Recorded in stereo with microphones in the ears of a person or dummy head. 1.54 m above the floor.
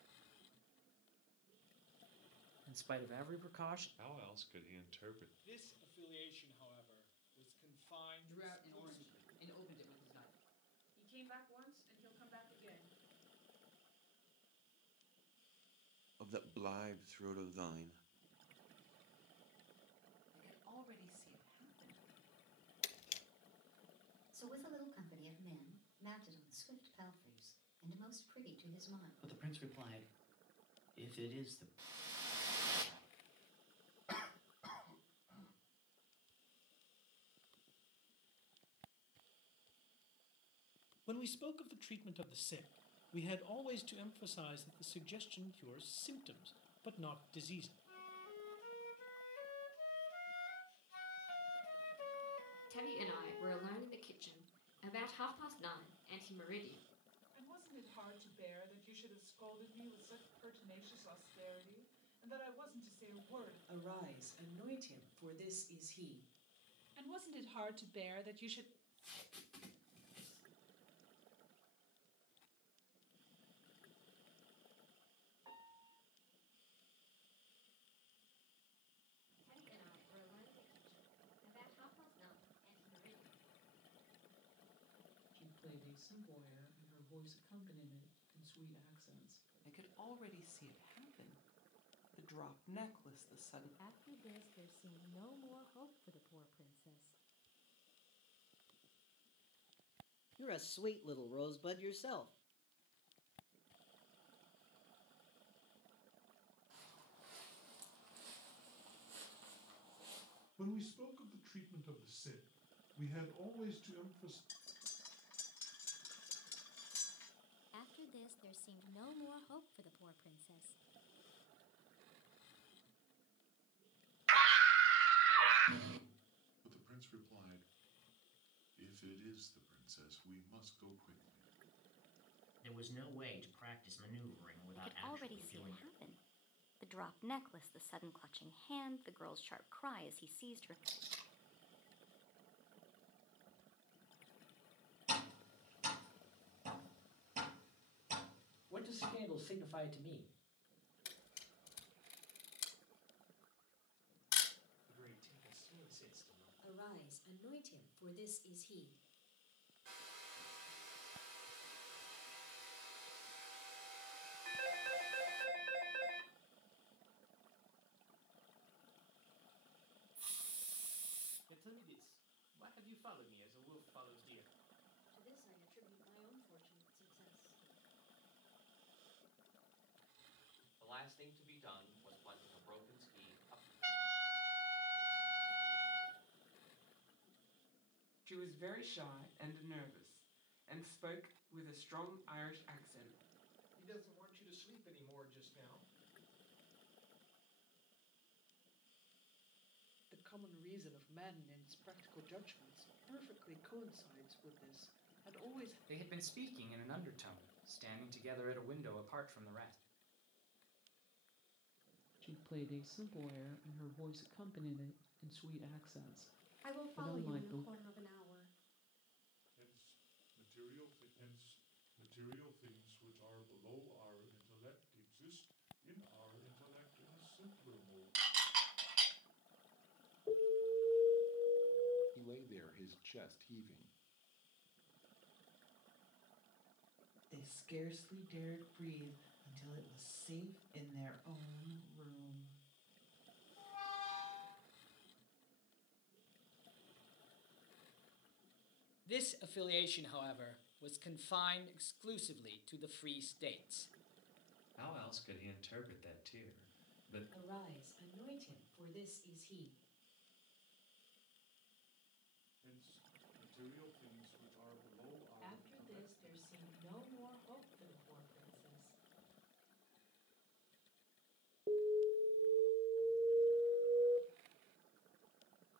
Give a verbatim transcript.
In spite of every precaution. How else could he interpret? This affiliation, however, was confined drew out an orange and opened it with his knife. He came back once, and he'll come back again. Of that blithe throat of thine. I could already see it happen. So with a little company of men, mounted on swift palfreys, and most privy to his mind. But the prince replied, if it is the... When we spoke of the treatment of the sick, we had always to emphasize that the suggestion cures symptoms, but not diseases. Teddy and I were alone in the kitchen, about half past nine, ante-meridian. And wasn't it hard to bear that you should have scolded me with such pertinacious austerity, and that I wasn't to say a word? Arise, anoint him, for this is he. And wasn't it hard to bear that you should... Played a simple air, and her voice accompanied it in sweet accents. I could already see it happen. The dropped necklace, the sudden... After this, there seemed no more hope for the poor princess. You're a sweet little rosebud yourself. When we spoke of the treatment of the sick, we had always to emphasize... After this, there seemed no more hope for the poor princess. But the prince replied, if it is the princess, we must go quickly. There was no way to practice maneuvering without actually feeling it. I could already see it happen. The dropped necklace, the sudden clutching hand, the girl's sharp cry as he seized her. What does scandal signify to me? Great, take a swing, said Stella. Arise, anoint him, for this is he. Now tell me this, why have you followed me as a wolf follows deer? To this I attribute my own fortunate success. The last thing to be done was planting a broken ski up. She was very shy and nervous, and spoke with a strong Irish accent. He doesn't want you to sleep anymore just now. The common reason of man and its practical judgments perfectly coincides with this, and always... They had been speaking in an undertone, standing together at a window apart from the rest. She played a simple air, and her voice accompanied it in sweet accents. I will follow you in a quarter of an hour. Hence, material, th- hence, material things which are below our intellect exist in our intellect in a simpler mode. He lay there, his chest heaving. They scarcely dared breathe until it was safe in their own room. This affiliation, however, was confined exclusively to the Free States. How else could he interpret that tear? But arise, anoint him, for this is he. Hence, material things which are below our... After this, there seemed no more hope for the poor princess.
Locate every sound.
2.7 s a man speaking: 55° right (ahead or behind), 0.8 m
4.0 s a man speaking: 40° right (ahead or behind), 1.2 m
5.4 s a man speaking: 35° left (ahead or behind), 1.5 m
8.2 s a man speaking: 85° left, 1.2 m
11.0 s a woman speaking: 55° right (ahead or behind), 4 m
16.2 s a man speaking: 45° right (ahead or behind), 0.6 m
20.3 s a woman speaking: 35° right (ahead or behind), 2.5 m
22.8 s a camera shutter: 35° left (ahead or behind), 0.7 m
24.3 s a woman speaking: 25° right (ahead or behind), 5.5 m
29.2 s a man speaking: 5° right (ahead or behind), 3 m
31.8 s a whoosh: 20° right (ahead or behind), 1.1 m
34.1 s a cough: 5° left (ahead or behind), 7 m
41.1 s a man speaking: 35° left (ahead or behind), 1.0 m
47.9 s a flute: 75° left (ahead or behind), 2 m
52.7 s a woman speaking: 75° left (ahead or behind), 1.8 m
57.3 s a woman speaking: 35° right (ahead or behind), 7 m
63.7 s a woman speaking: 50° right (ahead or behind), 2.5 m
67.0 s a woman speaking: 35° right (ahead or behind), 1.6 m
68.7 s tape being pulled: centre (ahead or behind), 3.5 m
75.5 s a piano: 20° right (ahead or behind), 4 m
79.4 s a woman speaking: 5° right (ahead or behind), 4.5 m
85.3 s a woman speaking: 15° left (ahead or behind), 3.5 m
89.7 s a woman speaking: 35° left (ahead or behind), 0.9 m
93.8 s a woman speaking: 15° left (ahead or behind), 0.7 m
100.4 s a man speaking: 25° left (ahead or behind), 0.5 m
106.7 s footsteps: 60° right (ahead or behind), 3 m; by 110.5 s 15° right (ahead or behind), 1.9 m
110.6 s a man speaking: centre (ahead or behind), 2 m
114.5 s cutlery clinking: 15° left (ahead or behind), 1.4 m
117.7 s a woman speaking: 70° left (ahead or behind), 0.7 m
124.3 s a scream: 70° right (ahead or behind), 1.4 m
126.6 s a man speaking: 85° right, 2.5 m
132.6 s a man speaking: 5° left (ahead or behind), 6.5 m
134.8 s a woman speaking: 5° left (ahead or behind), 0.6 m
140.8 s tape being pulled: 50° right (ahead or behind), 2 m
145.1 s tapping: 40° right (ahead or behind), 6 m
148.7 s a man speaking: centre (ahead or behind), 4.5 m
151.1 s a camera shutter: 80° left, 3.5 m
154.9 s a man speaking: 40° right (ahead or behind), 3.5 m
156.6 s a woman speaking: 85° left, 2.5 m
159.8 s a hair dryer: 55° right (ahead or behind), 3.5 m
164.4 s a phone ringing: 45° right (ahead or behind), 1.7 m
170.2 s a hiss: 30° right (ahead or behind), 0.9 m
171.5 s a man speaking: 25° right (ahead or behind), 1.9 m
175.1 s a woman speaking: 5° right (ahead or behind), 6.5 m
180.8 s a man speaking: 5° right (ahead or behind), 7 m
183.8 s a trumpet: 15° right (ahead or behind), 1.0 m
188.3 s a woman speaking: 15° right (ahead or behind), 3 m
193.8 s a man speaking: 5° right (ahead or behind), 5.5 m
200.1 s a woman speaking: 5° right (ahead or behind), 1.6 m
205.9 s a man speaking: 65° right (ahead or behind), 1.6 m
212.2 s a woman speaking: 5° left (ahead or behind), 0.7 m
216.6 s a woman speaking: 10° left (ahead or behind), 2.5 m
219.6 s a man speaking: 50° right (ahead or behind), 2 m
221.2 s a man speaking: 45° right (ahead or behind), 4.5 m
228.2 s dishes clattering: 75° right (ahead or behind), 2.5 m
230.3 s an alarm: 5° right (ahead or behind), 5.5 m
232.2 s a man speaking: 15° left (ahead or behind), 1.1 m
237.3 s a woman speaking: 10° right (ahead or behind), 5.5 m
243.6 s a squeak: 40° left (ahead or behind), 2.5 m
249.1 s a man speaking: 55° left (ahead or behind), 0.8 m
254.8 s a man speaking: 75° left (ahead or behind), 2.0 m
257.3 s a woman speaking: 10° left (ahead or behind), 5.5 m
262.6 s a man speaking: 25° right (ahead or behind), 4 m
265.4 s a woman speaking: centre (ahead or behind), 4.5 m
271.7 s an alarm: 25° right (ahead or behind), 1.1 m